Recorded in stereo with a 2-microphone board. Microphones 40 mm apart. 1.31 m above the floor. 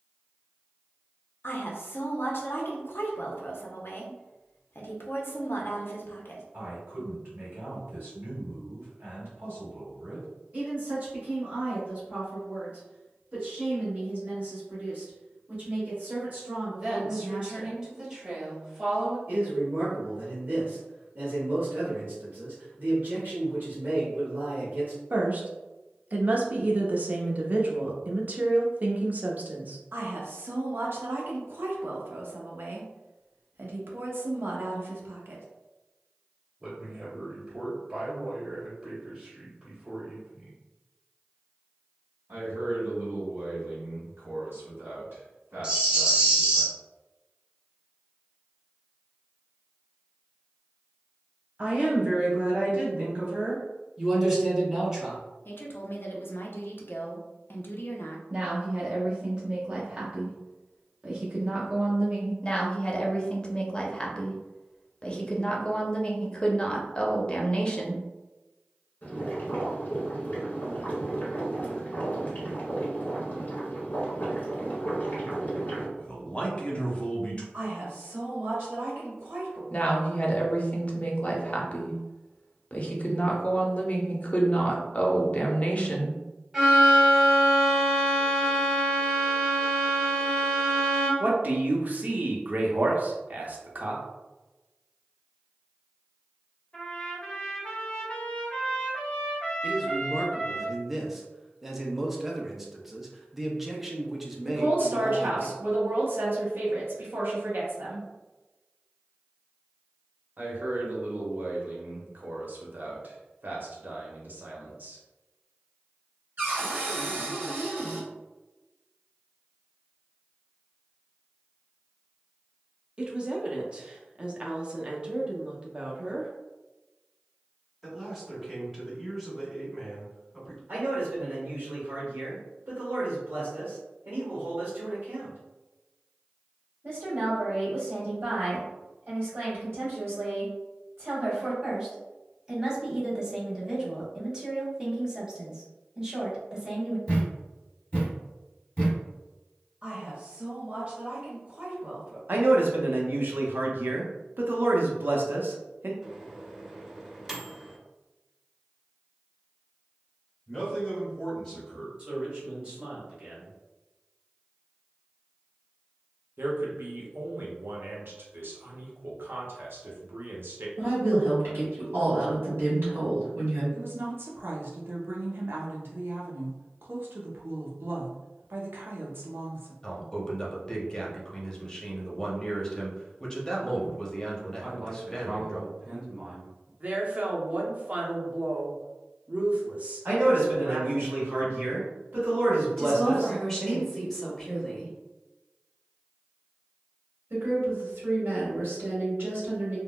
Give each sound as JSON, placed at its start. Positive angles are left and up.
{"t": 1.4, "sound": "a woman speaking", "side_deg": 70, "distance_m": 0.7}
{"t": 6.5, "sound": "a man speaking", "side_deg": -60, "distance_m": 1.9}
{"t": 10.5, "sound": "a woman speaking", "side_deg": -40, "distance_m": 1.3}
{"t": 16.8, "sound": "a woman speaking", "side_deg": -25, "distance_m": 1.6}
{"t": 19.3, "sound": "a man speaking", "side_deg": -55, "distance_m": 0.8}
{"t": 25.1, "sound": "a woman speaking", "side_deg": -45, "distance_m": 0.6}
{"t": 29.9, "sound": "a woman speaking", "side_deg": -70, "distance_m": 0.7}
{"t": 36.6, "sound": "a man speaking", "side_deg": -15, "distance_m": 1.7}
{"t": 42.3, "sound": "a man speaking", "side_deg": -70, "distance_m": 1.6}
{"t": 45.6, "sound": "a rattle", "side_deg": -25, "distance_m": 0.8}
{"t": 51.6, "sound": "a woman speaking", "side_deg": -45, "distance_m": 1.0}
{"t": 54.0, "sound": "a man speaking", "side_deg": -15, "distance_m": 1.7}
{"t": 55.5, "sound": "a woman speaking", "side_deg": 70, "distance_m": 0.6}
{"t": 58.3, "sound": "a woman speaking", "side_deg": -25, "distance_m": 0.6}
{"t": 62.4, "sound": "a woman speaking", "side_deg": 25, "distance_m": 0.6}
{"t": 69.0, "sound": "boiling", "side_deg": 45, "distance_m": 1.3}
{"t": 76.0, "sound": "a man speaking", "side_deg": 30, "distance_m": 0.7}
{"t": 77.5, "sound": "a woman speaking", "side_deg": -60, "distance_m": 1.7}
{"t": 79.7, "sound": "a woman speaking", "side_deg": 35, "distance_m": 0.6}
{"t": 86.5, "sound": "a violin", "side_deg": -20, "distance_m": 0.9}
{"t": 91.2, "sound": "a man speaking", "side_deg": -45, "distance_m": 0.6}
{"t": 96.7, "sound": "a trumpet", "side_deg": 30, "distance_m": 1.3}
{"t": 99.6, "sound": "a man speaking", "side_deg": -5, "distance_m": 0.6}
{"t": 104.5, "sound": "a woman speaking", "side_deg": -60, "distance_m": 0.9}
{"t": 110.4, "sound": "a man speaking", "side_deg": -50, "distance_m": 0.8}
{"t": 116.4, "sound": "a cupboard door", "side_deg": -60, "distance_m": 1.9}
{"t": 123.0, "sound": "a woman speaking", "side_deg": -30, "distance_m": 0.6}
{"t": 127.8, "sound": "a man speaking", "side_deg": 0, "distance_m": 1.4}
{"t": 130.7, "sound": "a man speaking", "side_deg": -70, "distance_m": 1.1}
{"t": 136.8, "sound": "a woman speaking", "side_deg": -60, "distance_m": 1.5}
{"t": 141.6, "sound": "a woman speaking", "side_deg": -15, "distance_m": 1.1}
{"t": 147.1, "sound": "a thud", "side_deg": 20, "distance_m": 1.8}
{"t": 149.8, "sound": "a woman speaking", "side_deg": -25, "distance_m": 0.9}
{"t": 152.3, "sound": "a man speaking", "side_deg": -60, "distance_m": 0.6}
{"t": 156.0, "sound": "a microwave", "side_deg": -10, "distance_m": 0.5}
{"t": 160.5, "sound": "a man speaking", "side_deg": 10, "distance_m": 1.5}
{"t": 162.0, "sound": "a man speaking", "side_deg": -30, "distance_m": 1.5}
{"t": 166.4, "sound": "a man speaking", "side_deg": -65, "distance_m": 0.7}
{"t": 170.8, "sound": "a woman speaking", "side_deg": -75, "distance_m": 1.5}
{"t": 173.7, "sound": "a woman speaking", "side_deg": -65, "distance_m": 0.7}
{"t": 179.8, "sound": "a man speaking", "side_deg": 15, "distance_m": 0.7}
{"t": 184.6, "sound": "a man speaking", "side_deg": -25, "distance_m": 1.8}
{"t": 186.8, "sound": "a woman speaking", "side_deg": -35, "distance_m": 0.7}
{"t": 190.1, "sound": "a man speaking", "side_deg": -65, "distance_m": 1.7}
{"t": 192.8, "sound": "a woman speaking", "side_deg": 15, "distance_m": 1.2}
{"t": 197.3, "sound": "a woman speaking", "side_deg": -65, "distance_m": 1.6}